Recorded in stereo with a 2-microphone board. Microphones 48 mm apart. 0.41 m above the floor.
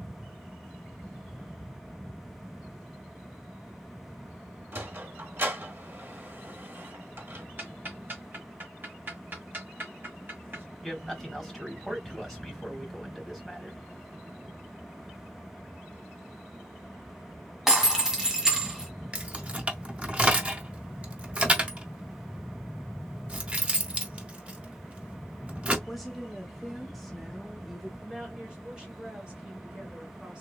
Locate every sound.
4.7 s a sliding door: 55° right (ahead or behind), 1.3 m
7.6 s ticking: 45° right (ahead or behind), 1.6 m
10.8 s a man speaking: centre (ahead or behind), 3 m
17.7 s breaking glass: 10° right (ahead or behind), 1.5 m
19.1 s keys jangling: 25° right (ahead or behind), 0.8 m
25.9 s a woman speaking: centre (ahead or behind), 0.9 m
28.0 s a woman speaking: 20° right (ahead or behind), 1.8 m